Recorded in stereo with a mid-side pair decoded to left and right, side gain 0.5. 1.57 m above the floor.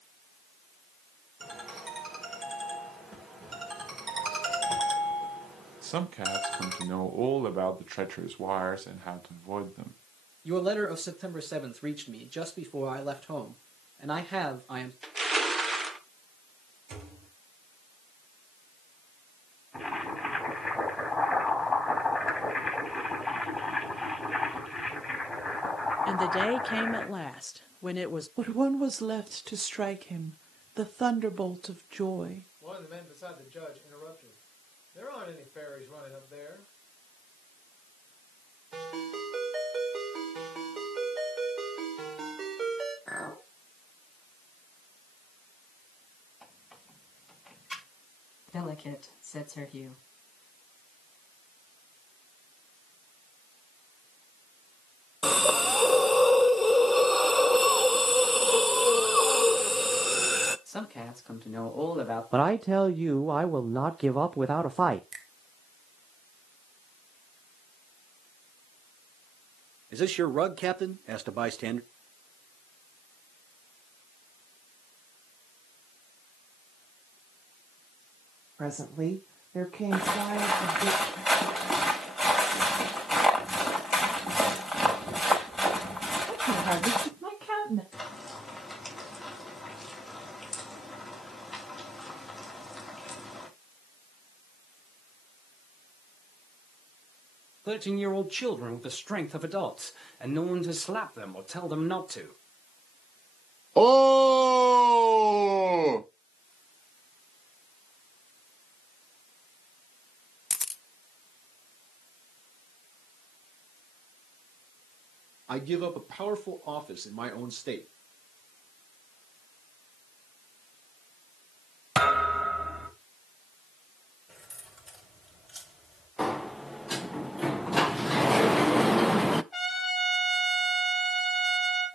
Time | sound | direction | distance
1.4 | a ringtone | 25° right | 4.5 m
5.8 | a man speaking | 65° right | 1.5 m
10.4 | a man speaking | 30° right | 2 m
15.0 | crushing | 25° right | 1.4 m
16.9 | a thud | 50° right | 3 m
19.7 | boiling | 10° left | 5.5 m
26.1 | a woman speaking | 20° left | 0.6 m
28.4 | a woman speaking | 35° right | 1.2 m
32.6 | a man speaking | 25° left | 3.5 m
38.7 | a ringtone | 40° right | 3 m
43.1 | a clink | 5° right | 2.5 m
46.4 | a squeak | 5° left | 1.9 m
48.5 | a woman speaking | 40° left | 2.5 m
55.2 | a hiss | 10° left | 0.5 m
60.7 | a man speaking | 10° left | 3 m
62.3 | a man speaking | 20° right | 0.5 m
65.1 | a finger snap | 30° right | 1.1 m
69.9 | a man speaking | 65° right | 0.6 m
78.6 | a woman speaking | 35° right | 1.5 m
79.9 | footsteps | 10° right | 6 m
86.3 | a woman speaking | 35° right | 2 m
87.9 | frying | 15° left | 3.5 m
97.7 | a man speaking | 20° right | 1.7 m
103.8 | a shout | 20° right | 0.7 m
110.5 | a camera shutter | 20° left | 0.6 m
115.5 | a man speaking | 60° right | 1.6 m
122.0 | a thud | 15° right | 4 m
124.3 | keys jangling | 15° right | 6 m
126.2 | a sliding door | straight ahead | 0.6 m
129.5 | a trumpet | 15° left | 4.5 m